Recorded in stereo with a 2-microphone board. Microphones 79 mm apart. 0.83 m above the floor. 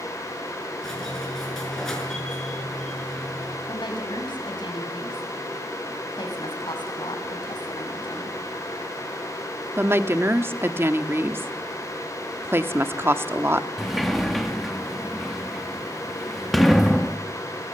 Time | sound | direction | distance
0.8 | a squeak | 5° left (ahead or behind) | 5.5 m
3.7 | a woman speaking | 75° left (ahead or behind) | 6.5 m
9.8 | a woman speaking | 30° right (ahead or behind) | 1.3 m
13.8 | a sliding door | centre (ahead or behind) | 1.7 m